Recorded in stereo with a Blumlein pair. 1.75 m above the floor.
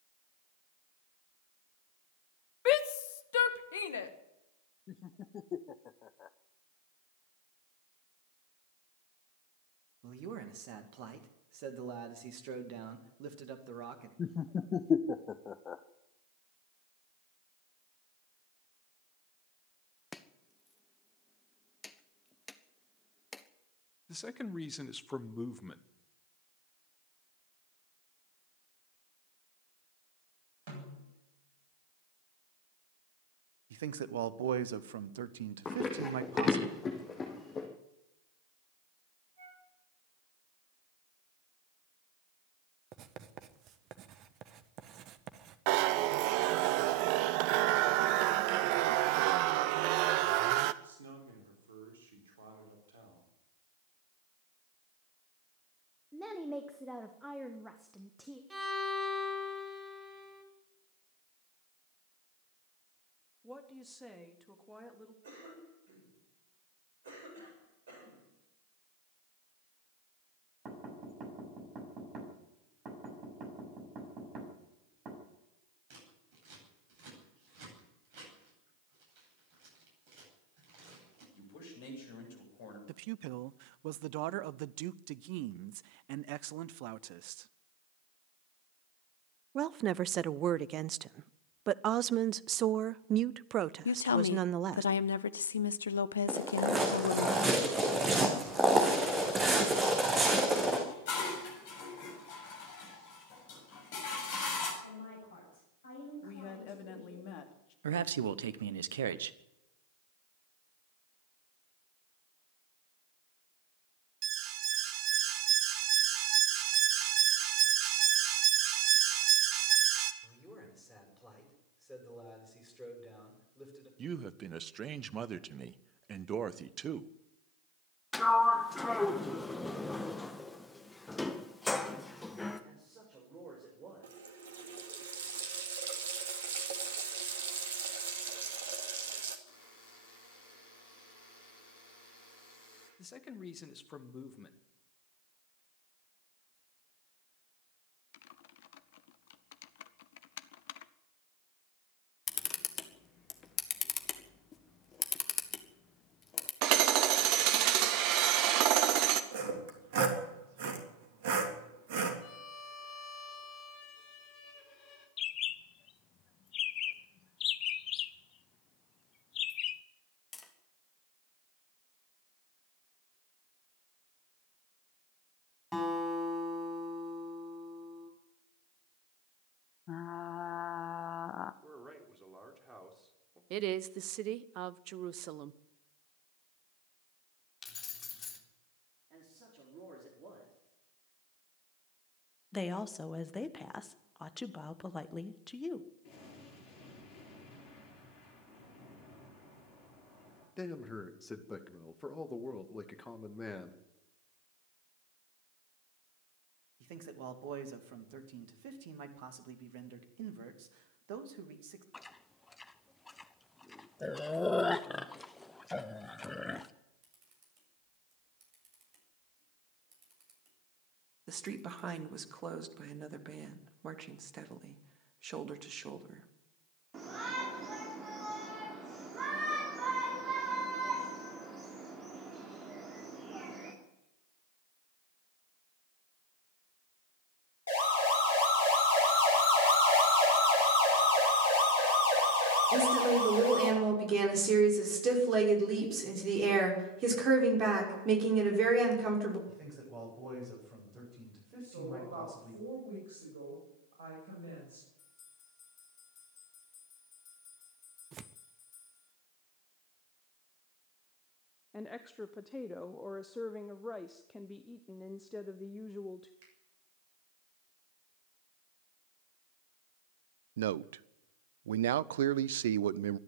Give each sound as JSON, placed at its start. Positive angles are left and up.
{"t": 2.6, "sound": "a shout", "azimuth_deg": 40, "distance_m": 1.3}
{"t": 4.9, "sound": "laughter", "azimuth_deg": 30, "distance_m": 1.0}
{"t": 10.0, "sound": "a man speaking", "azimuth_deg": -45, "distance_m": 2.0}
{"t": 14.2, "sound": "laughter", "azimuth_deg": 25, "distance_m": 0.9}
{"t": 20.1, "sound": "chopping", "azimuth_deg": 10, "distance_m": 1.2}
{"t": 24.1, "sound": "a man speaking", "azimuth_deg": 10, "distance_m": 1.1}
{"t": 30.7, "sound": "a snare drum", "azimuth_deg": -55, "distance_m": 9.0}
{"t": 33.7, "sound": "a man speaking", "azimuth_deg": -60, "distance_m": 1.1}
{"t": 35.6, "sound": "running footsteps", "azimuth_deg": 25, "distance_m": 5.5}
{"t": 39.4, "sound": "a flute", "azimuth_deg": -65, "distance_m": 5.5}
{"t": 42.9, "sound": "writing", "azimuth_deg": -35, "distance_m": 1.2}
{"t": 45.7, "sound": "a zipper", "azimuth_deg": -45, "distance_m": 0.7}
{"t": 50.8, "sound": "a man speaking", "azimuth_deg": -65, "distance_m": 4.0}
{"t": 56.1, "sound": "a woman speaking", "azimuth_deg": 0, "distance_m": 1.6}
{"t": 58.5, "sound": "a violin", "azimuth_deg": -10, "distance_m": 4.0}
{"t": 63.4, "sound": "a woman speaking", "azimuth_deg": 0, "distance_m": 3.0}
{"t": 65.2, "sound": "a cough", "azimuth_deg": -60, "distance_m": 8.0}
{"t": 70.7, "sound": "knocking", "azimuth_deg": -30, "distance_m": 7.0}
{"t": 75.9, "sound": "scissors", "azimuth_deg": -45, "distance_m": 10.0}
{"t": 81.3, "sound": "a man speaking", "azimuth_deg": 55, "distance_m": 9.0}
{"t": 82.9, "sound": "a man speaking", "azimuth_deg": -45, "distance_m": 0.7}
{"t": 89.5, "sound": "a woman speaking", "azimuth_deg": -30, "distance_m": 0.6}
{"t": 93.8, "sound": "a woman speaking", "azimuth_deg": 70, "distance_m": 0.7}
{"t": 96.3, "sound": "footsteps", "azimuth_deg": -15, "distance_m": 6.5}
{"t": 100.9, "sound": "dishes clattering", "azimuth_deg": 50, "distance_m": 7.5}
{"t": 104.8, "sound": "a woman speaking", "azimuth_deg": 65, "distance_m": 8.0}
{"t": 106.2, "sound": "a woman speaking", "azimuth_deg": 45, "distance_m": 3.0}
{"t": 107.8, "sound": "a man speaking", "azimuth_deg": -60, "distance_m": 1.0}
{"t": 114.2, "sound": "an alarm", "azimuth_deg": -40, "distance_m": 1.1}
{"t": 120.2, "sound": "a man speaking", "azimuth_deg": 0, "distance_m": 8.0}
{"t": 124.0, "sound": "a man speaking", "azimuth_deg": -25, "distance_m": 1.0}
{"t": 128.1, "sound": "a sliding door", "azimuth_deg": 10, "distance_m": 1.8}
{"t": 132.6, "sound": "a man speaking", "azimuth_deg": -25, "distance_m": 6.0}
{"t": 134.0, "sound": "a running tap", "azimuth_deg": -60, "distance_m": 2.0}
{"t": 139.5, "sound": "a buzzer", "azimuth_deg": 55, "distance_m": 9.0}
{"t": 143.0, "sound": "a man speaking", "azimuth_deg": 25, "distance_m": 1.9}
{"t": 148.1, "sound": "typing on a keyboard", "azimuth_deg": 55, "distance_m": 0.7}
{"t": 152.3, "sound": "a camera shutter", "azimuth_deg": 25, "distance_m": 1.7}
{"t": 156.6, "sound": "hammering", "azimuth_deg": -40, "distance_m": 1.3}
{"t": 159.3, "sound": "sawing", "azimuth_deg": -50, "distance_m": 3.5}
{"t": 162.2, "sound": "a violin", "azimuth_deg": 40, "distance_m": 4.0}
{"t": 165.2, "sound": "a bird", "azimuth_deg": 35, "distance_m": 0.8}
{"t": 170.3, "sound": "tapping", "azimuth_deg": 15, "distance_m": 2.5}
{"t": 175.7, "sound": "a guitar", "azimuth_deg": 5, "distance_m": 5.5}
{"t": 179.9, "sound": "frying", "azimuth_deg": 30, "distance_m": 0.8}
{"t": 181.6, "sound": "a man speaking", "azimuth_deg": -10, "distance_m": 4.0}
{"t": 183.5, "sound": "a woman speaking", "azimuth_deg": -40, "distance_m": 0.9}
{"t": 187.6, "sound": "keys jangling", "azimuth_deg": 25, "distance_m": 3.5}
{"t": 189.1, "sound": "a man speaking", "azimuth_deg": -35, "distance_m": 5.0}
{"t": 192.5, "sound": "a woman speaking", "azimuth_deg": 10, "distance_m": 1.5}
{"t": 196.0, "sound": "an explosion", "azimuth_deg": 45, "distance_m": 10.0}
{"t": 200.6, "sound": "a man speaking", "azimuth_deg": 10, "distance_m": 2.0}
{"t": 206.8, "sound": "a man speaking", "azimuth_deg": -50, "distance_m": 3.0}
{"t": 211.9, "sound": "chewing", "azimuth_deg": 10, "distance_m": 1.1}
{"t": 217.0, "sound": "a camera shutter", "azimuth_deg": -35, "distance_m": 7.5}
{"t": 221.3, "sound": "a woman speaking", "azimuth_deg": -30, "distance_m": 2.0}
{"t": 226.9, "sound": "a shout", "azimuth_deg": -25, "distance_m": 3.5}
{"t": 237.7, "sound": "a siren", "azimuth_deg": 70, "distance_m": 7.5}
{"t": 242.7, "sound": "a woman speaking", "azimuth_deg": -30, "distance_m": 5.5}
{"t": 249.5, "sound": "a man speaking", "azimuth_deg": -25, "distance_m": 8.5}
{"t": 251.6, "sound": "a woman speaking", "azimuth_deg": -65, "distance_m": 7.5}
{"t": 255.0, "sound": "a bell", "azimuth_deg": 35, "distance_m": 7.5}
{"t": 258.1, "sound": "tearing paper", "azimuth_deg": -25, "distance_m": 0.7}
{"t": 261.7, "sound": "a woman speaking", "azimuth_deg": 10, "distance_m": 0.9}
{"t": 266.4, "sound": "a finger snap", "azimuth_deg": -50, "distance_m": 7.5}
{"t": 270.6, "sound": "a man speaking", "azimuth_deg": -60, "distance_m": 0.6}